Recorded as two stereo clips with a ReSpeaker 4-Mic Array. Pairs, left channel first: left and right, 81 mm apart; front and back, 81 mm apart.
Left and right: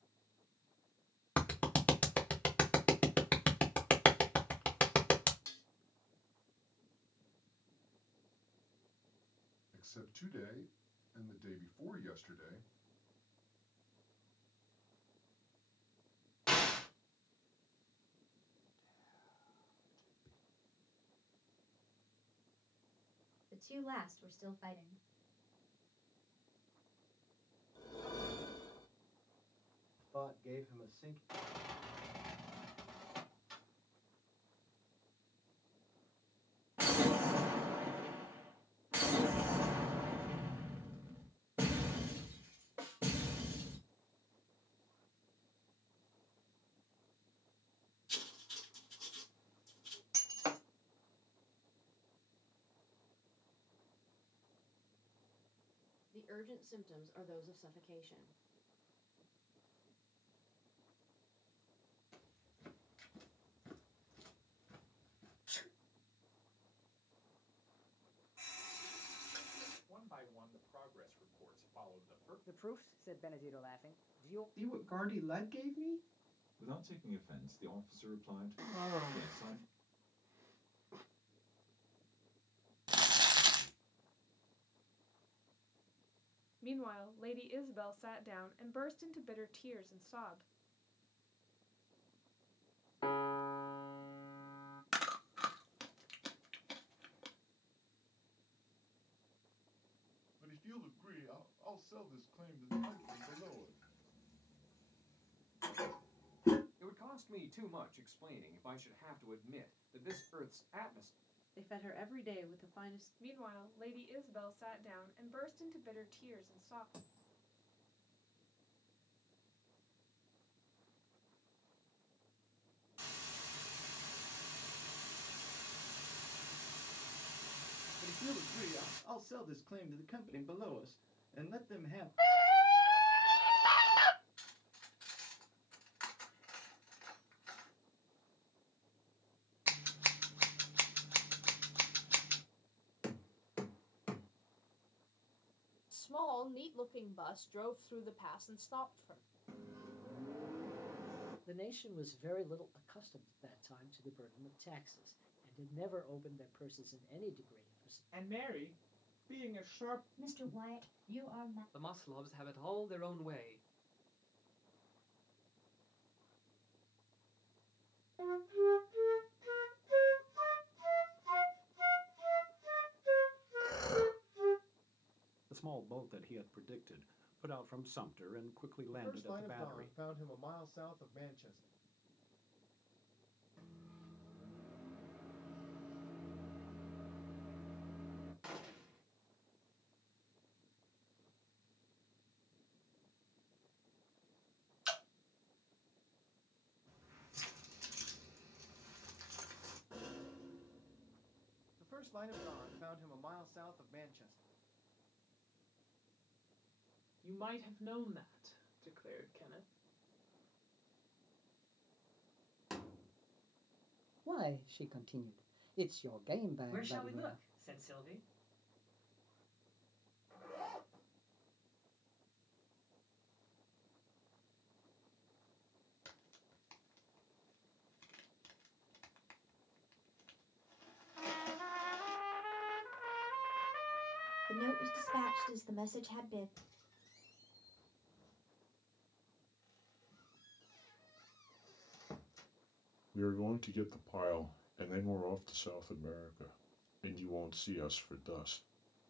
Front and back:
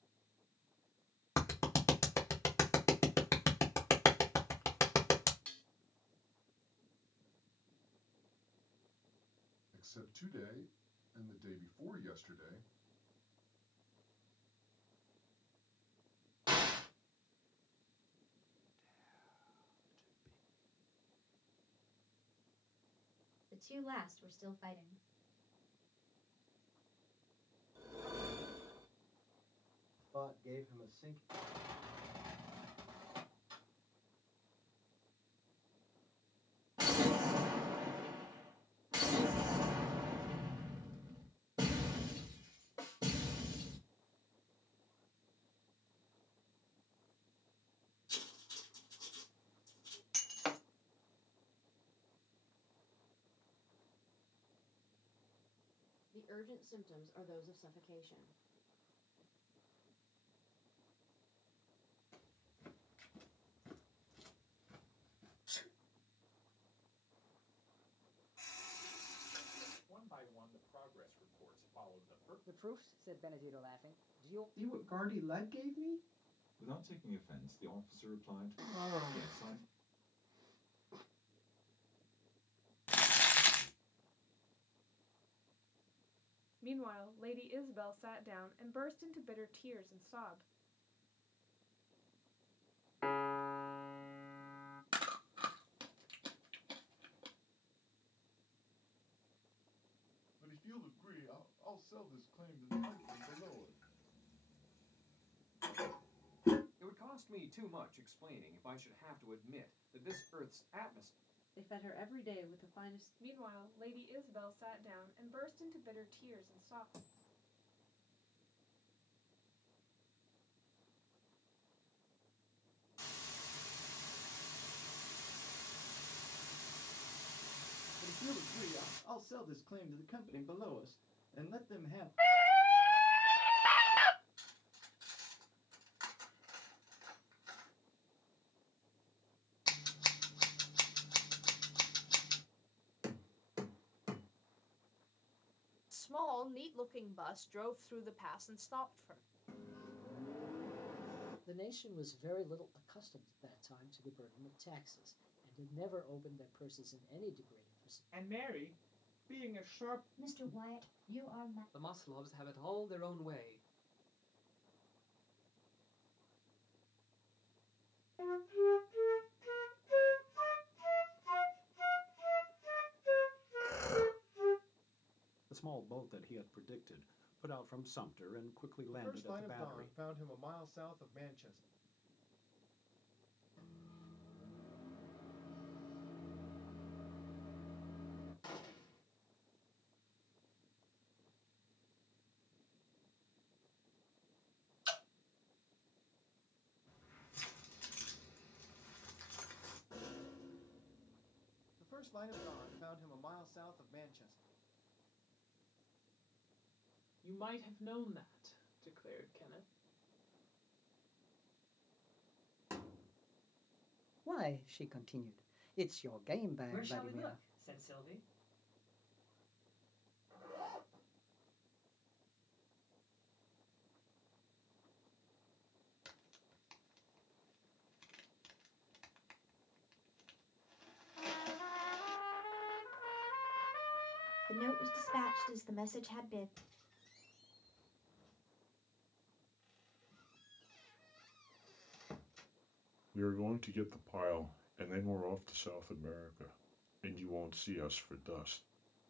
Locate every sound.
1.4 s a clap: 30° left, 0.7 m
5.5 s dishes clattering: 65° left, 1.0 m
9.7 s a man speaking: 160° left, 2.0 m
16.5 s an explosion: 170° left, 1.1 m
18.8 s whispering: 95° left, 0.5 m
23.5 s a woman speaking: 140° right, 1.5 m
27.8 s a whoosh: 130° left, 0.7 m
30.0 s a man speaking: 160° right, 2 m
31.3 s a rattle: 175° right, 1.9 m
36.8 s an explosion: 155° right, 1.2 m
42.8 s a snare drum: 35° right, 2 m
48.1 s writing: straight ahead, 2.5 m
50.1 s breaking glass: 90° right, 1.1 m
56.1 s a woman speaking: 5° left, 2 m
62.1 s footsteps: 5° left, 1.8 m; by 65.4 s 145° left, 1.7 m
65.5 s a sneeze: 20° left, 1.2 m
68.4 s a running tap: 35° right, 2.5 m
69.9 s a man speaking: straight ahead, 2 m
72.5 s a man speaking: 150° left, 0.6 m
74.6 s a woman speaking: 175° right, 2 m
76.6 s a man speaking: 35° right, 1.8 m
78.6 s a cough: 145° right, 0.5 m
82.9 s crumpling: 65° right, 0.5 m
86.6 s a woman speaking: 160° left, 0.5 m
93.0 s a piano: 80° left, 0.5 m
94.9 s chewing: straight behind, 1.0 m
100.4 s a man speaking: 5° right, 1.9 m
102.7 s a toilet flushing: 45° left, 0.9 m
106.8 s a man speaking: 140° right, 1.1 m
110.1 s cutlery clinking: 5° left, 2.5 m
111.6 s a woman speaking: 10° left, 0.7 m
113.2 s a woman speaking: 175° right, 1.5 m
116.9 s a dropped coin: 160° right, 1.4 m
123.0 s a hiss: 30° right, 3 m
128.0 s a man speaking: 10° left, 2.0 m
132.2 s a scream: 70° left, 0.6 m
134.4 s cutlery clinking: 165° left, 1.4 m
139.7 s scissors: 25° right, 0.6 m
143.0 s knocking: 160° left, 1.3 m
145.9 s a woman speaking: 85° left, 0.5 m
149.5 s a microwave: 50° right, 1.1 m
151.5 s a man speaking: 20° left, 0.7 m
158.1 s a woman speaking: 135° right, 0.9 m
160.2 s a woman speaking: 35° right, 2.5 m
161.7 s a man speaking: 20° left, 0.8 m
168.2 s a flute: 50° right, 0.8 m
173.6 s breathing: 50° left, 0.7 m
175.5 s a man speaking: 35° right, 0.6 m
178.9 s a man speaking: 95° left, 0.7 m
183.6 s a microwave: 10° right, 0.9 m
188.4 s a gunshot: 10° right, 1.1 m
194.8 s dripping: 170° right, 1.5 m
196.9 s keys jangling: 55° right, 0.9 m
199.9 s a rattle: 30° right, 2.5 m
201.8 s a man speaking: 25° right, 1.0 m
207.2 s a woman speaking: 35° right, 1.6 m
212.7 s a thud: 175° right, 1.3 m
214.3 s a man speaking: 100° right, 0.5 m
216.7 s a man speaking: 5° right, 2 m
220.3 s a zipper: 170° left, 1.2 m
226.1 s a crack: 110° left, 1.2 m
231.2 s a trumpet: straight ahead, 0.9 m
234.5 s a woman speaking: 75° right, 1.2 m
236.6 s a squeak: 80° left, 0.8 m
243.1 s a man speaking: 115° left, 0.7 m